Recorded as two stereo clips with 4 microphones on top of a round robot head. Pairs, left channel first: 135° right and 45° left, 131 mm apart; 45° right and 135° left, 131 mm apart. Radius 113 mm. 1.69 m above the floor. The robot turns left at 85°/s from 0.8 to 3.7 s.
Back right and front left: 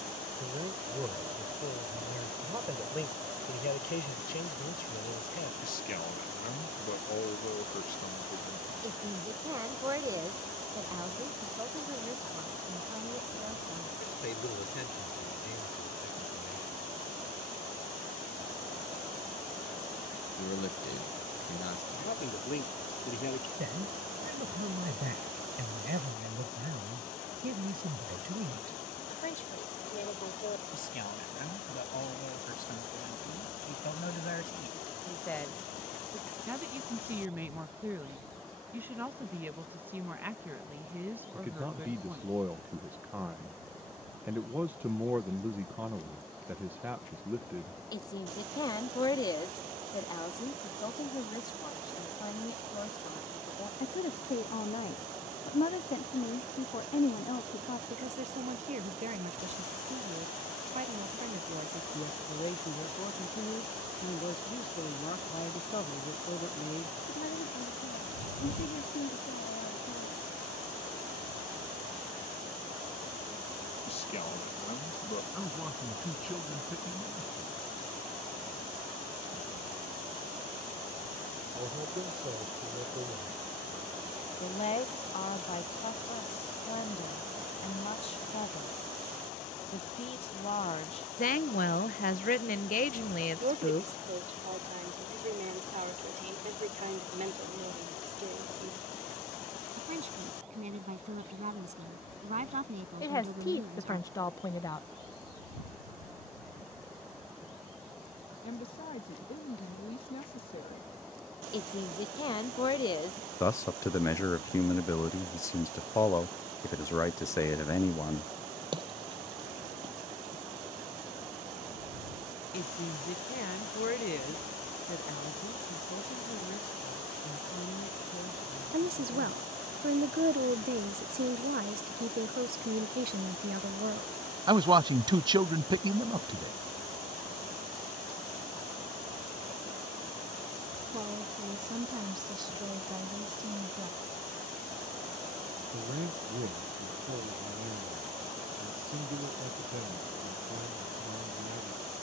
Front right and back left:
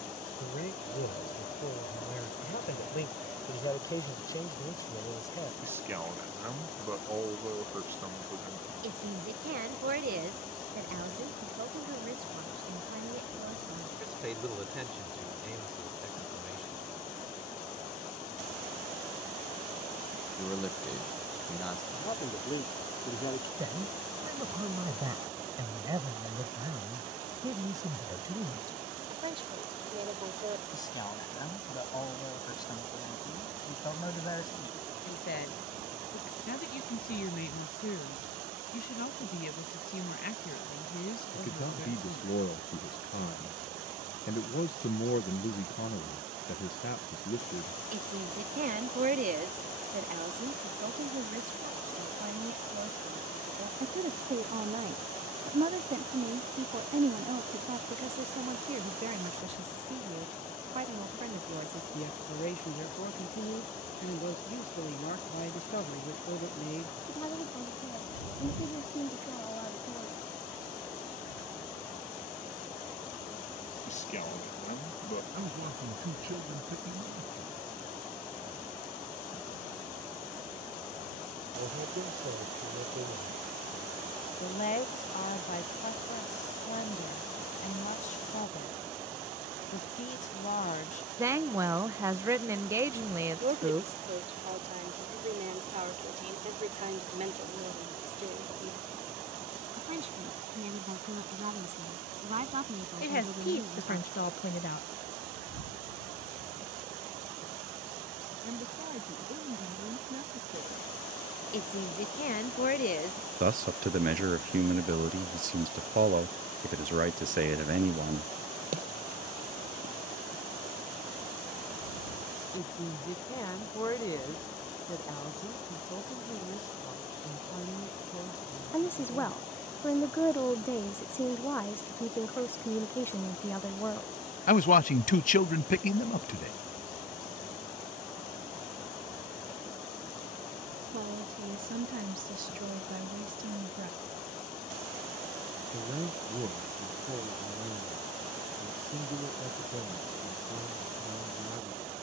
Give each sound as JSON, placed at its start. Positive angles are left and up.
{"t": 0.4, "sound": "a man speaking", "azimuth_deg": -15}
{"t": 2.4, "sound": "a man speaking", "azimuth_deg": -5}
{"t": 5.6, "sound": "a man speaking", "azimuth_deg": -150}
{"t": 8.8, "sound": "a woman speaking", "azimuth_deg": 115}
{"t": 14.0, "sound": "a man speaking", "azimuth_deg": -140}
{"t": 20.4, "sound": "a man speaking", "azimuth_deg": -130}
{"t": 21.9, "sound": "a man speaking", "azimuth_deg": -110}
{"t": 23.6, "sound": "a woman speaking", "azimuth_deg": 65}
{"t": 29.1, "sound": "a woman speaking", "azimuth_deg": -170}
{"t": 30.7, "sound": "a man speaking", "azimuth_deg": -110}
{"t": 35.0, "sound": "a woman speaking", "azimuth_deg": -55}
{"t": 36.5, "sound": "a woman speaking", "azimuth_deg": -30}
{"t": 41.3, "sound": "a man speaking", "azimuth_deg": -30}
{"t": 47.9, "sound": "a woman speaking", "azimuth_deg": 165}
{"t": 53.8, "sound": "a woman speaking", "azimuth_deg": 180}
{"t": 57.9, "sound": "a woman speaking", "azimuth_deg": 85}
{"t": 61.9, "sound": "a man speaking", "azimuth_deg": -80}
{"t": 67.1, "sound": "a woman speaking", "azimuth_deg": -115}
{"t": 73.9, "sound": "a man speaking", "azimuth_deg": -85}
{"t": 75.3, "sound": "a man speaking", "azimuth_deg": 135}
{"t": 81.5, "sound": "a man speaking", "azimuth_deg": 105}
{"t": 84.4, "sound": "a woman speaking", "azimuth_deg": -85}
{"t": 91.2, "sound": "a woman speaking", "azimuth_deg": -160}
{"t": 93.4, "sound": "a woman speaking", "azimuth_deg": 90}
{"t": 99.8, "sound": "a woman speaking", "azimuth_deg": 85}
{"t": 103.0, "sound": "a woman speaking", "azimuth_deg": -65}
{"t": 108.4, "sound": "a woman speaking", "azimuth_deg": 175}
{"t": 111.5, "sound": "a woman speaking", "azimuth_deg": -75}
{"t": 113.4, "sound": "a man speaking", "azimuth_deg": 160}
{"t": 118.7, "sound": "a splash", "azimuth_deg": 105}
{"t": 122.5, "sound": "a woman speaking", "azimuth_deg": -115}
{"t": 128.7, "sound": "a woman speaking", "azimuth_deg": 30}
{"t": 134.5, "sound": "a man speaking", "azimuth_deg": -15}
{"t": 140.9, "sound": "a woman speaking", "azimuth_deg": 110}
{"t": 145.7, "sound": "a man speaking", "azimuth_deg": 65}